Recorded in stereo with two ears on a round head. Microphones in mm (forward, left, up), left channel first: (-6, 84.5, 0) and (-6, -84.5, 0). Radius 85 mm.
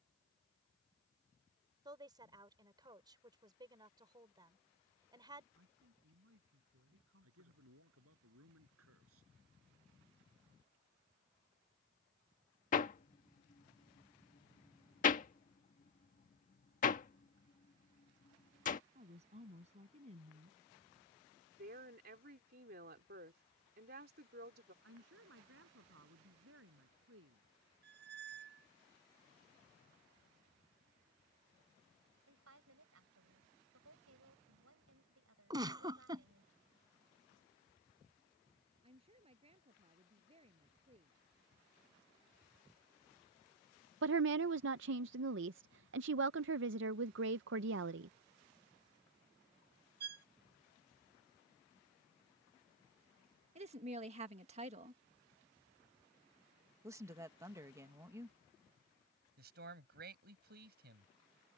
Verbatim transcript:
So they set out in a coach which was big enough to hold them, and had... I think we might be fairly comfortable. I get up and walk about the room and curse. That was almost like an inmate. They are in every female at birth, and asked the girl to... I'm sure my grandpapa would be very much pleased. In five minutes afterwards, the whole table from one end to the other was laughing. I'm sure my grandpapa would be very much pleased. But her manner was not changed in the least, and she welcomed her visitor with grave cordiality. It isn't merely having a title. Listen to that thunder again, won't you? The storm greatly pleased him.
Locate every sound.
1.9 s a woman speaking: 25° right (ahead or behind)
5.5 s a man speaking: 70° right (ahead or behind)
7.2 s a man speaking: 85° right
12.7 s hammering: 45° left (ahead or behind)
18.9 s a woman speaking: 40° right (ahead or behind)
21.6 s a woman speaking: 50° right (ahead or behind)
24.8 s a woman speaking: 70° right (ahead or behind)
27.8 s a squeak: 60° right (ahead or behind)
32.3 s a woman speaking: 85° right
35.5 s a giggle: 20° right (ahead or behind)
38.8 s a woman speaking: 30° right (ahead or behind)
44.0 s a woman speaking: 70° right (ahead or behind)
50.0 s a violin: 60° right (ahead or behind)
53.5 s a woman speaking: 35° right (ahead or behind)
56.8 s a woman speaking: 15° right (ahead or behind)
59.4 s a man speaking: 55° right (ahead or behind)